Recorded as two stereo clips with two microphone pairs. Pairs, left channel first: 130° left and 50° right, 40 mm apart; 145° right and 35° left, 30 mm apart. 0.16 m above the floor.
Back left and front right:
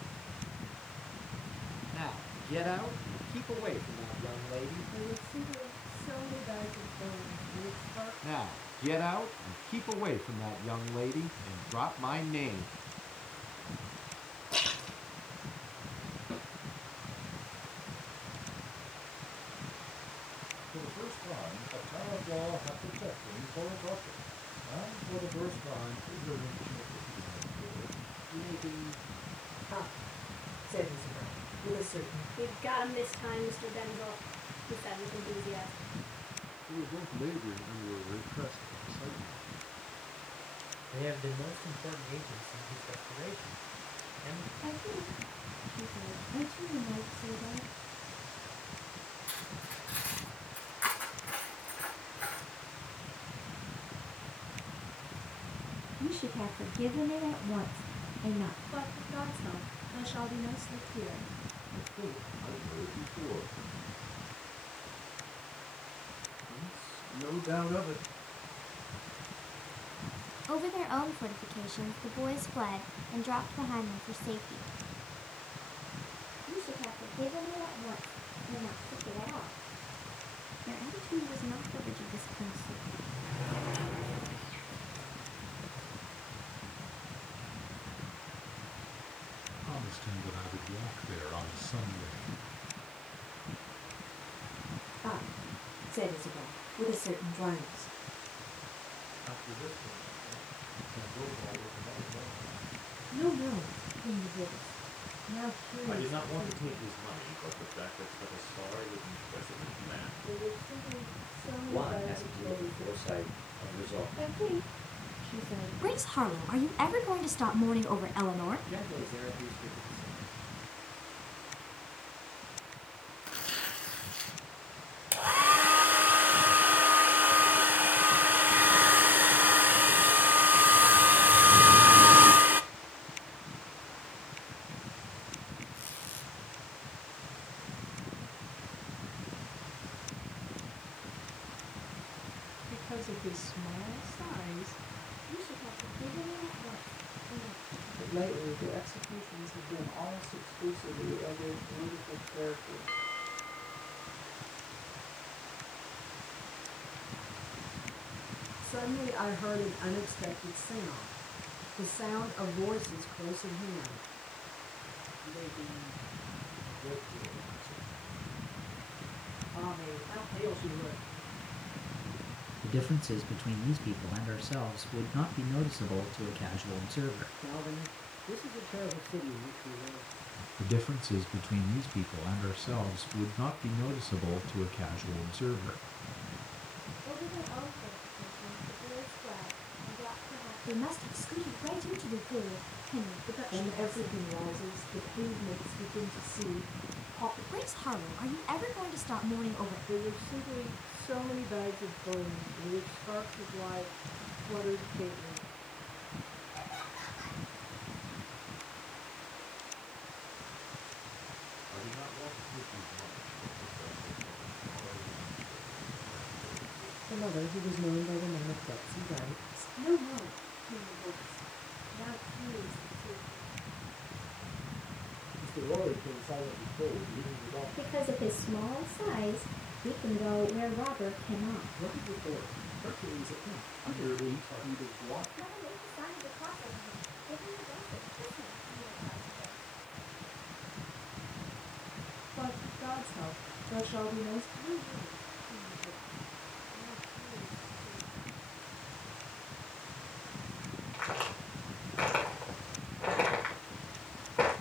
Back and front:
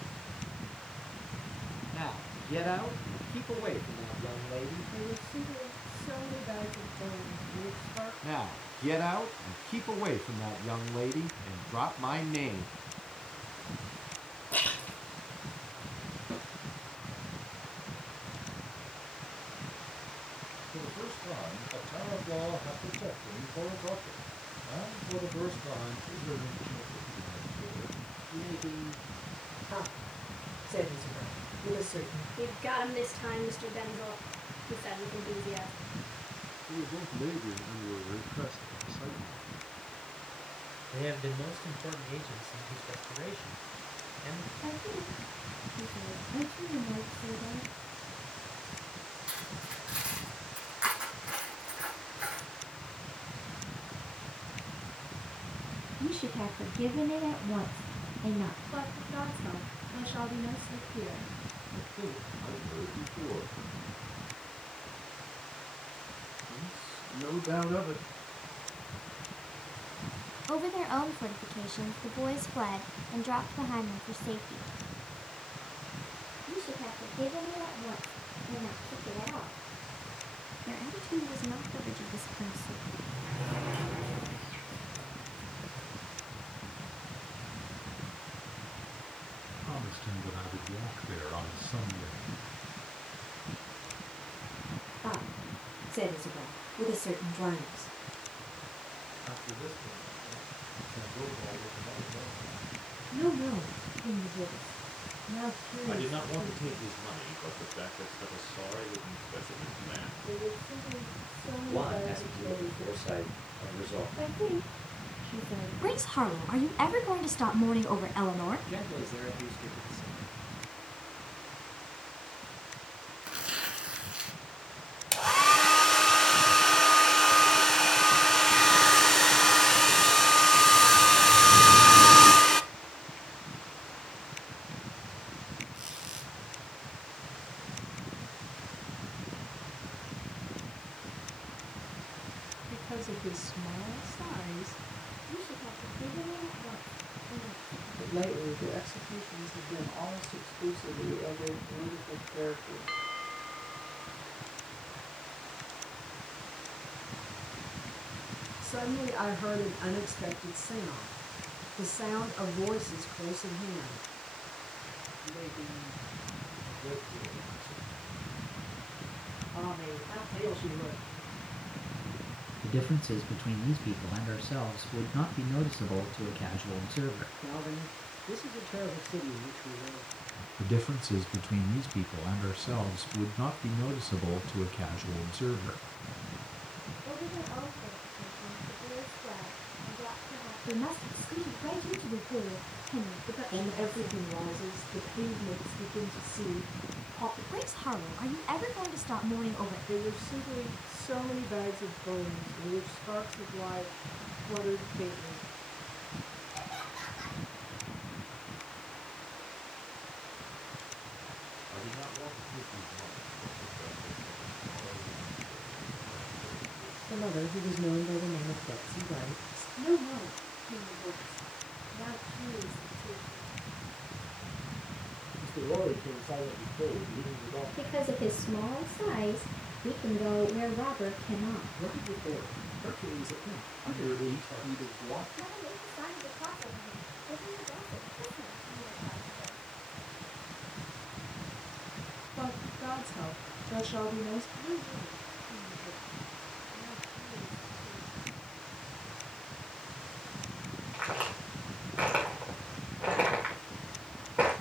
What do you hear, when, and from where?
1.9 s a man speaking: 155° right, 1.4 m
4.9 s a woman speaking: 110° left, 7 m
8.2 s a man speaking: 130° left, 1.0 m
14.5 s a splash: 160° right, 1.2 m
16.3 s a snare drum: 40° left, 4.5 m
20.7 s a man speaking: 155° left, 3 m
26.1 s a man speaking: straight behind, 4.5 m
28.3 s a man speaking: 70° left, 4.5 m
29.7 s a woman speaking: 95° left, 6.5 m
32.4 s a woman speaking: 105° left, 3.5 m
36.7 s a man speaking: 10° right, 1.3 m
40.9 s a man speaking: 35° right, 2 m
44.6 s a woman speaking: 50° left, 3.5 m
49.3 s cutlery clinking: 85° left, 4.5 m
56.0 s a woman speaking: 10° left, 1.3 m
58.7 s a woman speaking: 40° left, 2.5 m
61.7 s a man speaking: 120° left, 1.6 m
66.5 s a man speaking: 95° left, 5.5 m
70.5 s a woman speaking: 165° right, 1.0 m
76.5 s a woman speaking: 120° left, 4.5 m
80.7 s a woman speaking: 40° right, 1.0 m
82.8 s a sliding door: 70° left, 2.5 m
89.6 s a man speaking: 60° left, 2.5 m
95.0 s a woman speaking: 130° left, 5 m
99.2 s a man speaking: 85° left, 4 m
103.1 s a woman speaking: 40° left, 2 m
105.9 s a man speaking: 140° left, 4.5 m
110.3 s a woman speaking: 65° left, 4.5 m
111.7 s a man speaking: 95° left, 4.5 m
114.2 s a woman speaking: 55° left, 3.5 m
115.8 s a woman speaking: 130° right, 1.2 m
118.7 s a man speaking: 75° right, 2 m
123.2 s tearing paper: 75° left, 1.2 m
125.1 s a hair dryer: 80° right, 0.6 m
135.7 s a squeak: 100° left, 1.7 m
142.7 s a woman speaking: 85° left, 1.1 m
145.3 s a woman speaking: 175° left, 2 m
148.0 s a woman speaking: 120° left, 6 m
152.9 s a bell: 110° left, 0.7 m
158.6 s a woman speaking: 90° left, 2.0 m
165.2 s a man speaking: 95° left, 4 m
169.5 s a man speaking: 125° left, 6 m
172.6 s a man speaking: 135° right, 1.4 m
177.4 s a man speaking: 95° left, 2 m
180.6 s a man speaking: 90° left, 1.0 m
187.1 s a woman speaking: 55° left, 2.5 m
190.7 s a woman speaking: 150° right, 1.8 m
193.5 s a woman speaking: 90° left, 3.5 m
197.5 s a woman speaking: 30° left, 1.2 m
199.9 s a woman speaking: 35° right, 1.9 m
206.5 s laughter: 125° left, 4.5 m
211.7 s a man speaking: 95° left, 3 m
217.1 s a woman speaking: 165° left, 2.5 m
219.8 s a woman speaking: 125° left, 5.5 m
225.4 s a man speaking: 160° left, 4 m
227.8 s a woman speaking: 165° left, 3 m
231.7 s a man speaking: 110° left, 3.5 m
233.8 s a man speaking: 85° left, 6 m
235.4 s a woman speaking: 105° left, 7 m
242.4 s a woman speaking: 140° left, 2.5 m
244.6 s a woman speaking: 115° left, 6 m
250.9 s a crack: 75° left, 5.5 m